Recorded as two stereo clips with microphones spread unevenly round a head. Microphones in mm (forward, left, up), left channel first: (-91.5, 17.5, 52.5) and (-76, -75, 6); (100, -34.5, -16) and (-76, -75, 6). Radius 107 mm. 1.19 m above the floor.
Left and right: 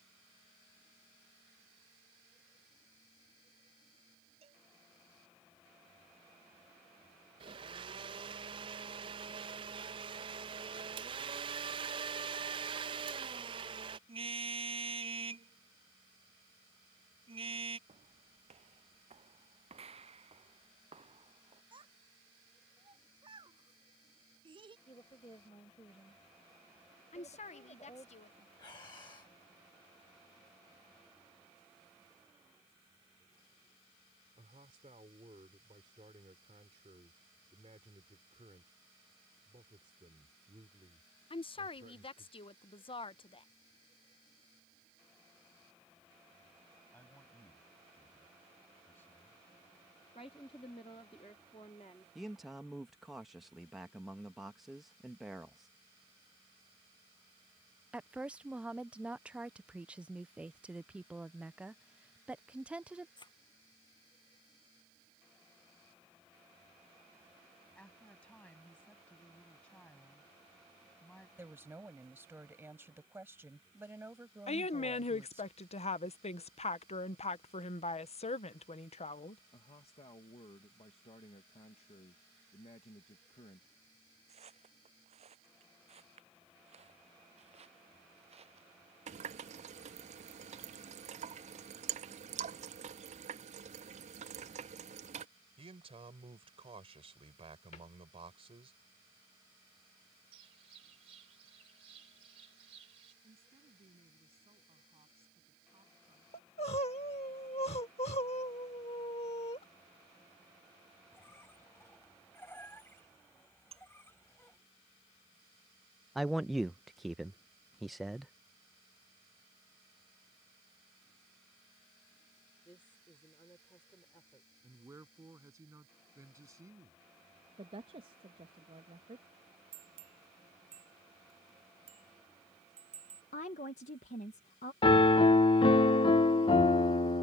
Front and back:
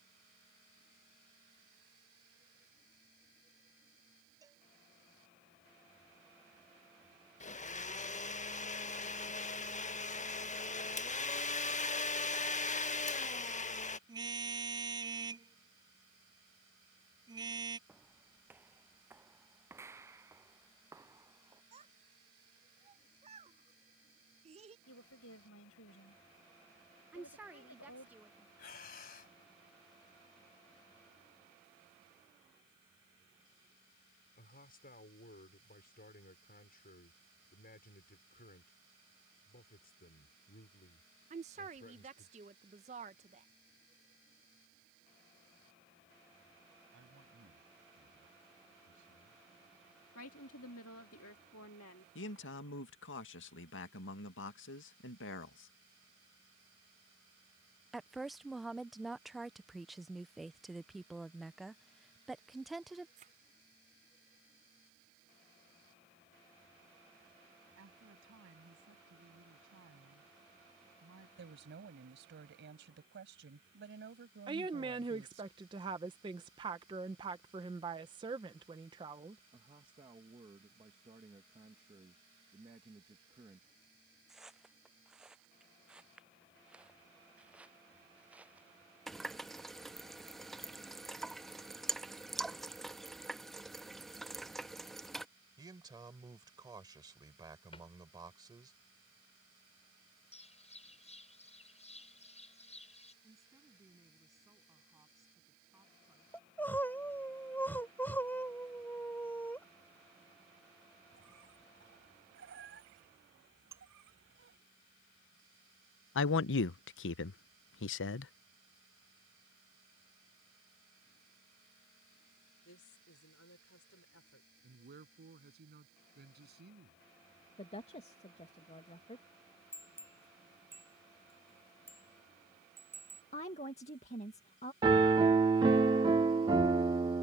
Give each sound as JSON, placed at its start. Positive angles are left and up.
{"t": 4.4, "sound": "a cowbell", "azimuth_deg": -100}
{"t": 7.4, "sound": "a blender", "azimuth_deg": -40}
{"t": 14.1, "sound": "a car horn", "azimuth_deg": -100}
{"t": 17.9, "sound": "footsteps", "azimuth_deg": -85}
{"t": 21.7, "sound": "a child speaking", "azimuth_deg": -115}
{"t": 24.9, "sound": "a woman speaking", "azimuth_deg": 40}
{"t": 27.1, "sound": "a woman speaking", "azimuth_deg": 105}
{"t": 28.6, "sound": "breathing", "azimuth_deg": 65}
{"t": 34.4, "sound": "a man speaking", "azimuth_deg": -25}
{"t": 41.3, "sound": "a woman speaking", "azimuth_deg": 130}
{"t": 46.9, "sound": "a man speaking", "azimuth_deg": 165}
{"t": 50.1, "sound": "a woman speaking", "azimuth_deg": 35}
{"t": 52.1, "sound": "a man speaking", "azimuth_deg": 5}
{"t": 57.9, "sound": "a woman speaking", "azimuth_deg": -70}
{"t": 63.2, "sound": "a thud", "azimuth_deg": 135}
{"t": 67.8, "sound": "a woman speaking", "azimuth_deg": 175}
{"t": 71.4, "sound": "a woman speaking", "azimuth_deg": -150}
{"t": 74.5, "sound": "a woman speaking", "azimuth_deg": 120}
{"t": 79.5, "sound": "a man speaking", "azimuth_deg": 125}
{"t": 84.3, "sound": "footsteps", "azimuth_deg": -80}
{"t": 89.1, "sound": "a running tap", "azimuth_deg": -80}
{"t": 95.6, "sound": "a man speaking", "azimuth_deg": -100}
{"t": 97.7, "sound": "a cupboard door", "azimuth_deg": 80}
{"t": 100.3, "sound": "a bird", "azimuth_deg": -40}
{"t": 103.2, "sound": "a woman speaking", "azimuth_deg": -95}
{"t": 106.3, "sound": "crying", "azimuth_deg": 95}
{"t": 111.1, "sound": "a squeak", "azimuth_deg": 160}
{"t": 113.7, "sound": "dishes clattering", "azimuth_deg": -95}
{"t": 116.2, "sound": "a man speaking", "azimuth_deg": 5}
{"t": 122.7, "sound": "a woman speaking", "azimuth_deg": 35}
{"t": 124.6, "sound": "a man speaking", "azimuth_deg": -140}
{"t": 127.6, "sound": "a woman speaking", "azimuth_deg": -40}
{"t": 129.7, "sound": "a bell", "azimuth_deg": -65}
{"t": 133.3, "sound": "a woman speaking", "azimuth_deg": 70}
{"t": 134.8, "sound": "a piano", "azimuth_deg": 125}